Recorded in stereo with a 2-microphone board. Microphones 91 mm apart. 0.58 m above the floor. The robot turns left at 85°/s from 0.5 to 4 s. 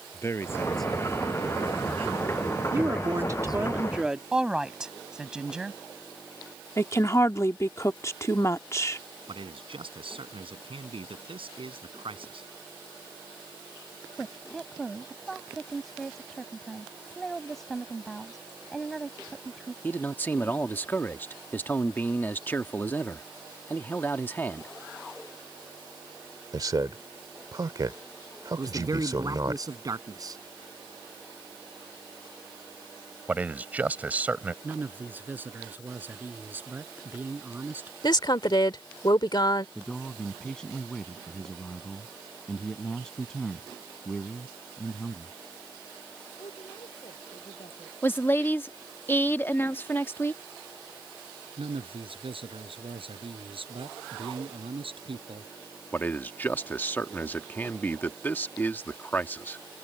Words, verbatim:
Very satisfying. You are born to toil and dread. All right, said Ginger. It can hardly be cooked too much. But it is just as certain as it can be that this is the crisis. Quick, Pet Chloe, the clock thickens sprays of turpentine, to middle of the stomach and bowels, and another to put between. He did not seem at all discouraged, his tone being as cheerful as ever, and he held out his hand. I said, Pocket, how could you be so naughty? It was the very blackness of darkness. But it is just as certain. None of these visitors was at ease, but being honest. Discomfited, woebegone. The dog impatiently waited for his arrival, and he at last returned, weary and hungry. Was the ladies' aid announced for next week? None of these visitors was at ease, but being honest people. But it is just as certain as it can be that this is the crisis.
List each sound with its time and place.
0.1 s a man speaking: 30° left; by 3.7 s 115° left
2.7 s a woman speaking: 55° right; by 4.2 s 165° right
4.3 s a woman speaking: 10° right (ahead or behind)
6.8 s a woman speaking: 30° left (ahead or behind)
9.3 s a man speaking: 75° right (ahead or behind)
14.2 s a woman speaking: 5° left (ahead or behind)
19.8 s a man speaking: 20° left (ahead or behind)
26.5 s a man speaking: 45° right (ahead or behind)
28.6 s a man speaking: 45° right (ahead or behind)
33.3 s a man speaking: 15° right (ahead or behind)
34.6 s a man speaking: 20° right (ahead or behind)
38.0 s a woman speaking: 55° left (ahead or behind)
39.8 s a man speaking: 5° left (ahead or behind)
46.4 s a woman speaking: 85° left
48.0 s a woman speaking: 25° left (ahead or behind)
51.6 s a man speaking: 80° right
55.9 s a man speaking: 20° left (ahead or behind)